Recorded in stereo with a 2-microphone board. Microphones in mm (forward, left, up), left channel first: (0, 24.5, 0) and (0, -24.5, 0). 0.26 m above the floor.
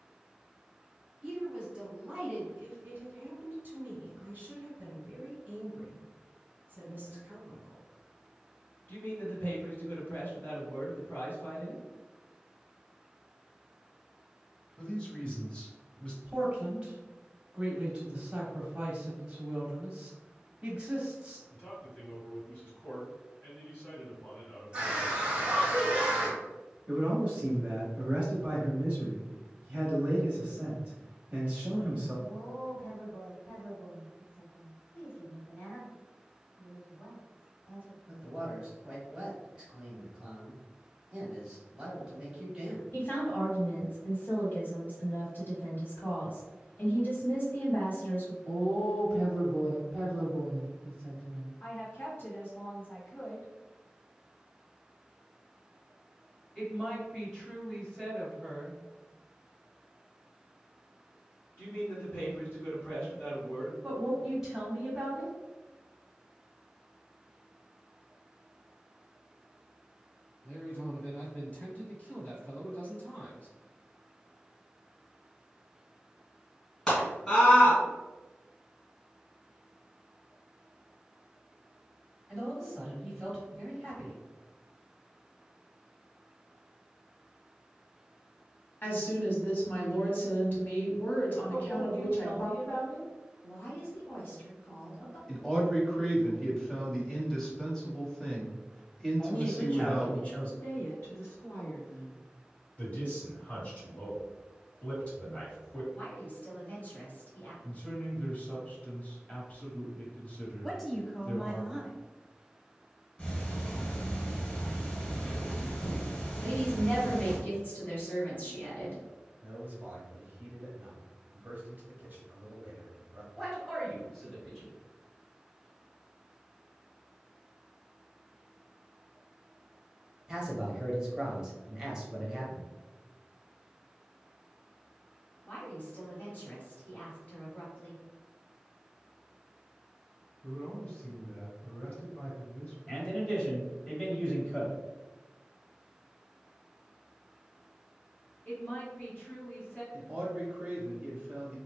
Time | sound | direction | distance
1.2 | a woman speaking | 20° right (ahead or behind) | 1.2 m
2.6 | a woman speaking | 30° right (ahead or behind) | 1.6 m
8.9 | a man speaking | 45° left (ahead or behind) | 1.3 m
14.8 | a man speaking | 20° left (ahead or behind) | 1.0 m
16.2 | a man speaking | 20° right (ahead or behind) | 1.1 m
21.5 | a man speaking | 30° left (ahead or behind) | 1.9 m
24.7 | a scream | 20° right (ahead or behind) | 1.1 m
26.9 | a man speaking | 25° right (ahead or behind) | 1.0 m
32.2 | a woman speaking | 40° left (ahead or behind) | 1.9 m
38.1 | a man speaking | 15° right (ahead or behind) | 1.4 m
42.9 | a woman speaking | 40° left (ahead or behind) | 1.4 m
48.5 | a woman speaking | 15° left (ahead or behind) | 1.2 m
51.6 | a woman speaking | 40° left (ahead or behind) | 1.6 m
56.5 | a woman speaking | 10° left (ahead or behind) | 1.3 m
61.6 | a man speaking | 45° left (ahead or behind) | 1.7 m
63.8 | a woman speaking | 5° right (ahead or behind) | 1.5 m
70.4 | a man speaking | 30° left (ahead or behind) | 1.5 m
76.9 | a scream | 15° left (ahead or behind) | 1.7 m
82.3 | a man speaking | 5° right (ahead or behind) | 1.9 m
88.8 | a woman speaking | 45° left (ahead or behind) | 1.4 m
91.5 | a woman speaking | 50° left (ahead or behind) | 1.9 m
93.4 | a woman speaking | 45° left (ahead or behind) | 1.5 m
95.3 | a man speaking | 10° left (ahead or behind) | 1.1 m
99.2 | a man speaking | 25° left (ahead or behind) | 1.1 m
100.6 | a woman speaking | 60° left (ahead or behind) | 1.7 m
102.8 | a man speaking | 25° left (ahead or behind) | 1.6 m
105.9 | a woman speaking | 30° left (ahead or behind) | 1.1 m
107.6 | a man speaking | 30° left (ahead or behind) | 1.1 m
110.6 | a woman speaking | 5° left (ahead or behind) | 1.1 m
113.2 | ticking | 25° left (ahead or behind) | 0.9 m
116.4 | a woman speaking | 35° left (ahead or behind) | 1.8 m
119.4 | a man speaking | 35° right (ahead or behind) | 1.1 m
123.3 | a man speaking | centre (ahead or behind) | 1.7 m
130.3 | a man speaking | 15° right (ahead or behind) | 0.9 m
135.4 | a woman speaking | 30° left (ahead or behind) | 1.1 m
140.4 | a man speaking | 30° left (ahead or behind) | 1.9 m
142.9 | a man speaking | 15° left (ahead or behind) | 1.2 m
148.4 | a woman speaking | 30° left (ahead or behind) | 1.4 m
149.9 | a man speaking | 15° right (ahead or behind) | 0.9 m